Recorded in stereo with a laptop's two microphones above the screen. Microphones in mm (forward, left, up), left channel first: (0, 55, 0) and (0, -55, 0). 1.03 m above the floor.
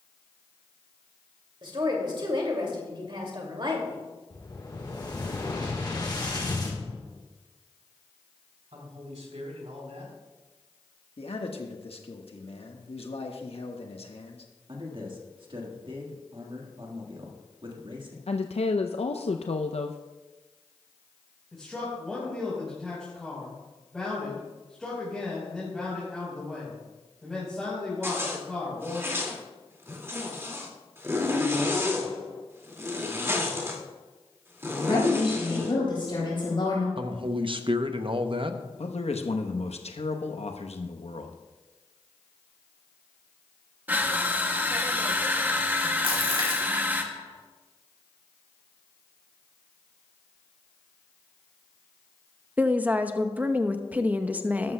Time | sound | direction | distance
1.6 | a woman speaking | 50° right (ahead or behind) | 2 m
4.3 | an explosion | 40° left (ahead or behind) | 1.5 m
8.7 | a man speaking | 80° right | 3.5 m
11.2 | a man speaking | 60° left (ahead or behind) | 1.3 m
14.7 | a man speaking | 50° right (ahead or behind) | 1.6 m
18.3 | a woman speaking | 70° left (ahead or behind) | 0.5 m
21.5 | a man speaking | centre (ahead or behind) | 4 m
28.0 | a zipper | 25° right (ahead or behind) | 2 m
34.8 | a woman speaking | 50° left (ahead or behind) | 5 m
37.0 | a man speaking | 50° right (ahead or behind) | 0.6 m
38.8 | a man speaking | 75° left (ahead or behind) | 1.0 m
43.9 | crushing | 15° right (ahead or behind) | 0.7 m
46.0 | a splash | 50° right (ahead or behind) | 2 m
52.6 | a woman speaking | 15° right (ahead or behind) | 0.9 m